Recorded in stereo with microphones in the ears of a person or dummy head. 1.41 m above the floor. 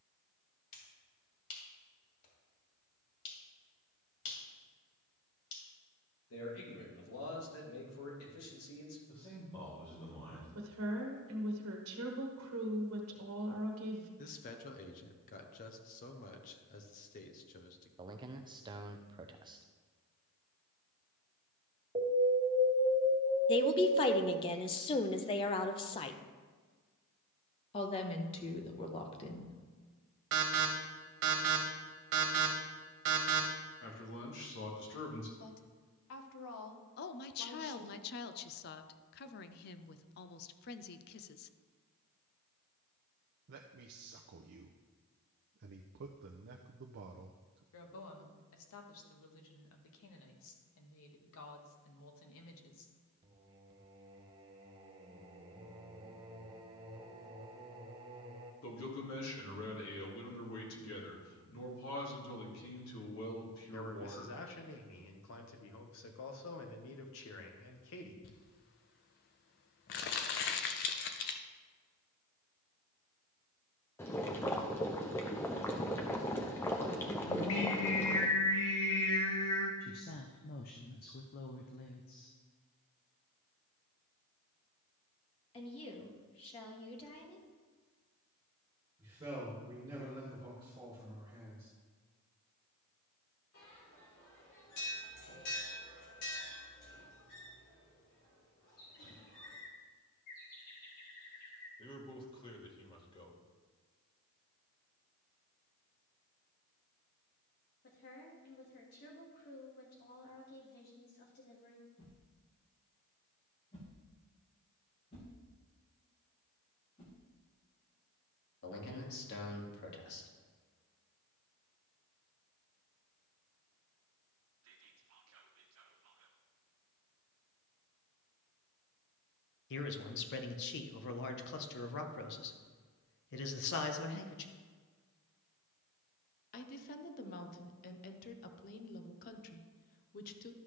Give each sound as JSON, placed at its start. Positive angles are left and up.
{"t": 0.7, "sound": "a finger snap", "side_deg": 50, "distance_m": 2.5}
{"t": 6.3, "sound": "a man speaking", "side_deg": 75, "distance_m": 2.5}
{"t": 9.1, "sound": "a man speaking", "side_deg": 30, "distance_m": 3.0}
{"t": 10.6, "sound": "a woman speaking", "side_deg": -75, "distance_m": 1.3}
{"t": 14.2, "sound": "a man speaking", "side_deg": 45, "distance_m": 0.8}
{"t": 18.0, "sound": "a man speaking", "side_deg": -20, "distance_m": 0.6}
{"t": 21.9, "sound": "an alarm", "side_deg": -25, "distance_m": 1.5}
{"t": 23.5, "sound": "a woman speaking", "side_deg": 25, "distance_m": 0.7}
{"t": 27.7, "sound": "a woman speaking", "side_deg": 35, "distance_m": 1.1}
{"t": 30.3, "sound": "an alarm", "side_deg": -65, "distance_m": 1.4}
{"t": 33.8, "sound": "a man speaking", "side_deg": 65, "distance_m": 1.5}
{"t": 35.4, "sound": "a woman speaking", "side_deg": 80, "distance_m": 1.1}
{"t": 37.0, "sound": "a woman speaking", "side_deg": 55, "distance_m": 0.6}
{"t": 43.5, "sound": "a man speaking", "side_deg": -45, "distance_m": 0.5}
{"t": 47.7, "sound": "a woman speaking", "side_deg": 75, "distance_m": 1.4}
{"t": 53.2, "sound": "singing", "side_deg": -25, "distance_m": 0.9}
{"t": 58.6, "sound": "a man speaking", "side_deg": 85, "distance_m": 2.0}
{"t": 63.7, "sound": "a man speaking", "side_deg": 70, "distance_m": 1.2}
{"t": 68.2, "sound": "crumpling", "side_deg": 45, "distance_m": 0.6}
{"t": 74.0, "sound": "boiling", "side_deg": 15, "distance_m": 0.8}
{"t": 77.3, "sound": "singing", "side_deg": 70, "distance_m": 1.1}
{"t": 79.8, "sound": "a woman speaking", "side_deg": 45, "distance_m": 0.6}
{"t": 85.5, "sound": "a woman speaking", "side_deg": 35, "distance_m": 1.3}
{"t": 89.0, "sound": "a man speaking", "side_deg": -25, "distance_m": 3.0}
{"t": 93.5, "sound": "a bell", "side_deg": 60, "distance_m": 2.5}
{"t": 98.8, "sound": "a bird", "side_deg": 50, "distance_m": 2.5}
{"t": 101.8, "sound": "a man speaking", "side_deg": 30, "distance_m": 1.7}
{"t": 107.8, "sound": "a woman speaking", "side_deg": 50, "distance_m": 1.8}
{"t": 112.0, "sound": "a whoosh", "side_deg": 30, "distance_m": 2.0}
{"t": 118.6, "sound": "a man speaking", "side_deg": 60, "distance_m": 2.0}
{"t": 124.6, "sound": "whispering", "side_deg": -80, "distance_m": 1.1}
{"t": 129.7, "sound": "a man speaking", "side_deg": 65, "distance_m": 0.8}
{"t": 136.5, "sound": "a woman speaking", "side_deg": 50, "distance_m": 0.9}